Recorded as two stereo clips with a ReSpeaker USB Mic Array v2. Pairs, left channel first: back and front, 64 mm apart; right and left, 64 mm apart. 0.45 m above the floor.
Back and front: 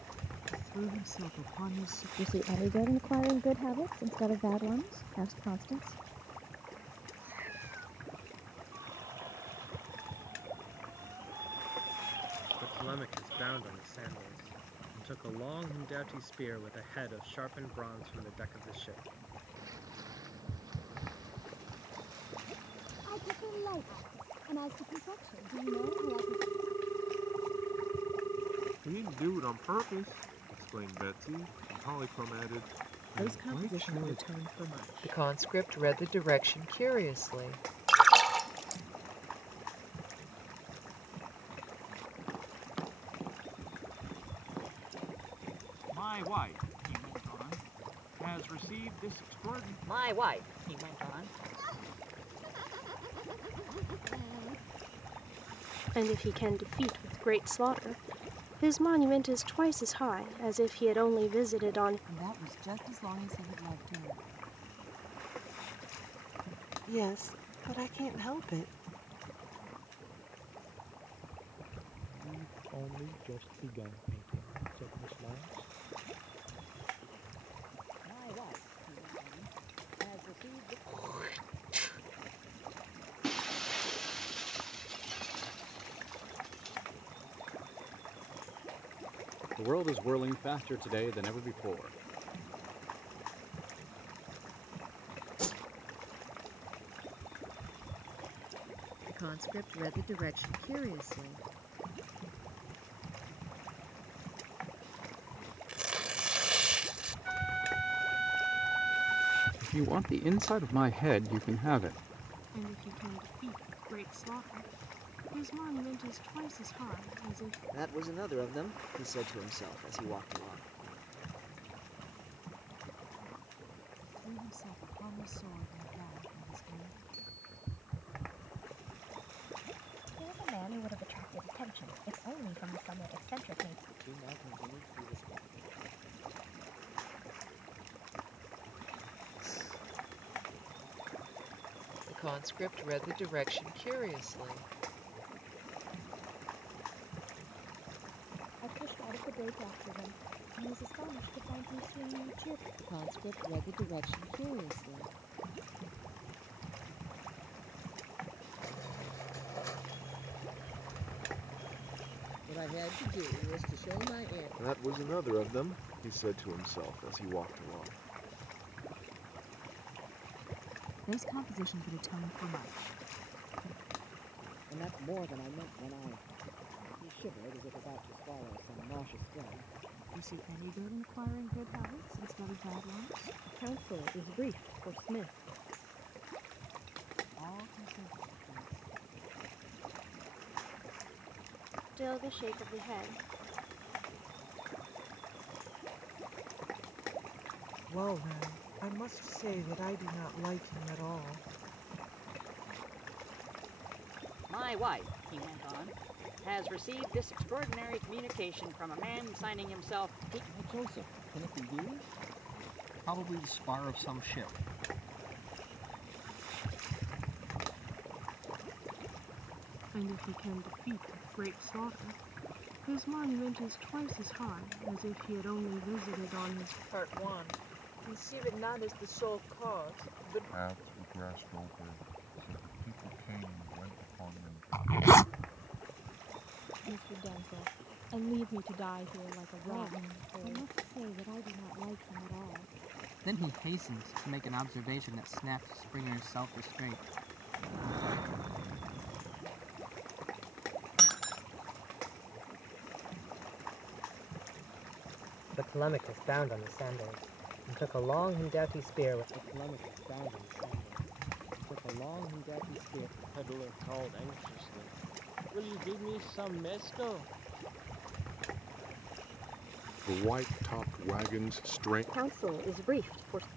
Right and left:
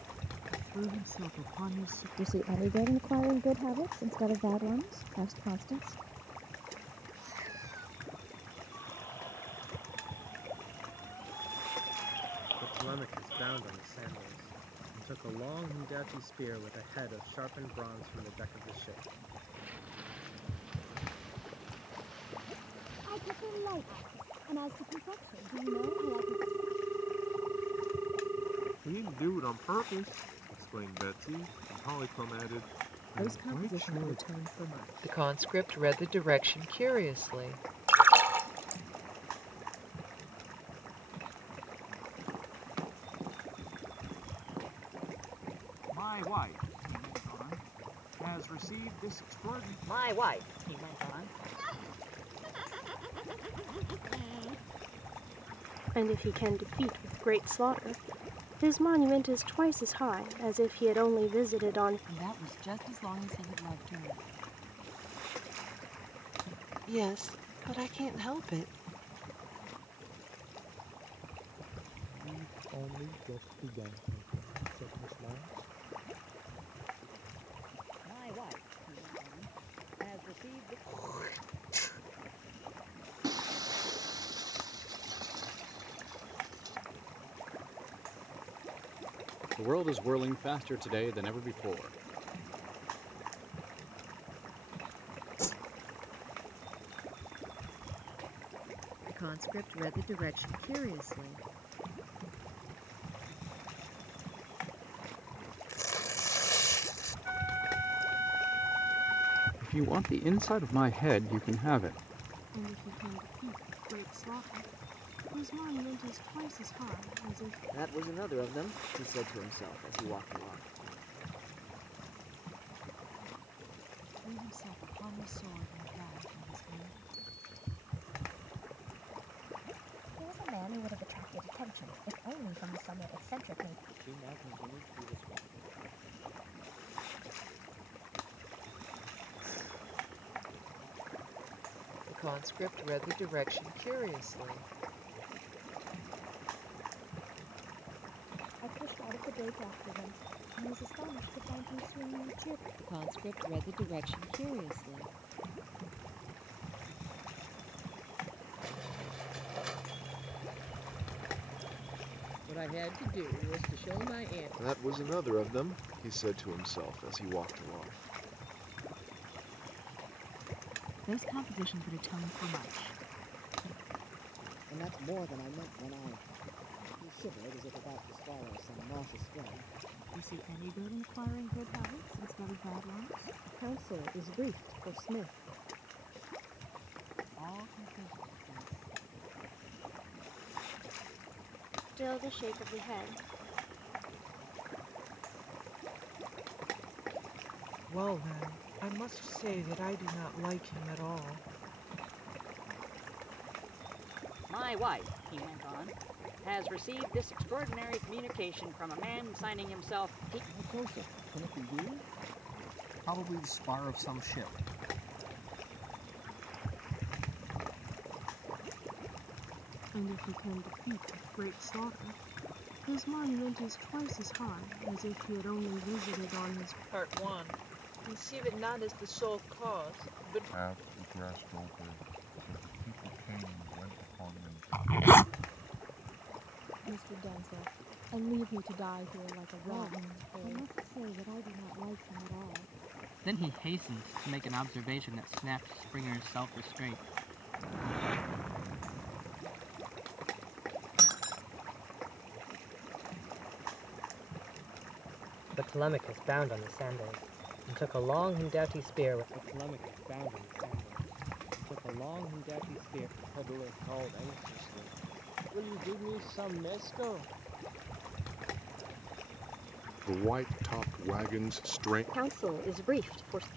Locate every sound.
0.5 s a woman speaking: 145° left
2.2 s a woman speaking: 105° left
7.2 s a cat meowing: 60° left
8.7 s a squeak: 40° right
12.6 s a man speaking: 85° left
19.6 s footsteps: 30° left; by 24.0 s 15° right
23.0 s a woman speaking: 140° left
25.7 s a ringtone: 145° left
28.9 s a man speaking: 45° right
33.2 s a woman speaking: 75° right
35.0 s a woman speaking: 150° left
37.9 s a splash: 90° left
42.2 s tapping: 95° left
45.9 s a man speaking: 120° right
49.9 s a man speaking: 55° right
51.4 s laughter: 15° left
56.0 s a woman speaking: 95° left
62.1 s a woman speaking: 10° right
66.9 s a woman speaking: 165° left
72.1 s a man speaking: 115° left
78.0 s a man speaking: straight behind
80.9 s throat clearing: 65° right
83.2 s breaking glass: 95° left
89.6 s a man speaking: 175° left
95.4 s a whoosh: 110° right
99.1 s a woman speaking: 45° left
105.7 s tearing paper: 70° right
107.2 s a flute: 95° left
109.6 s a man speaking: 60° right
112.5 s a woman speaking: 90° left
117.7 s a man speaking: 85° right
124.0 s a woman speaking: 170° right
127.1 s a bicycle bell: 115° left
130.2 s a woman speaking: 125° left
133.9 s a man speaking: 150° left
139.4 s breathing: 145° left
142.1 s a woman speaking: 85° left
148.6 s a woman speaking: 135° right
152.8 s a woman speaking: 170° left
158.6 s a squeak: 170° left
162.5 s a woman speaking: 160° right
164.6 s a man speaking: 165° right
171.1 s a woman speaking: 155° right
174.7 s a man speaking: 120° right
180.1 s a woman speaking: 35° right
183.6 s a woman speaking: 120° left
187.4 s a woman speaking: 175° right
192.0 s a woman speaking: 40° right
197.9 s a woman speaking: 160° right
204.5 s a man speaking: 45° left
210.5 s a man speaking: 95° left
213.1 s a man speaking: 120° right
219.9 s a woman speaking: 70° right
226.9 s a woman speaking: 170° left
230.5 s a man speaking: 135° right
234.7 s a zipper: 140° right
236.9 s a woman speaking: 110° left
239.6 s a woman speaking: 90° left
243.2 s a man speaking: 25° left
247.5 s a whoosh: 5° right
251.0 s breaking glass: 95° left
255.6 s a man speaking: 160° left
259.3 s a man speaking: 160° left
263.2 s a man speaking: 80° left
270.1 s a man speaking: 155° left
272.1 s a woman speaking: 25° left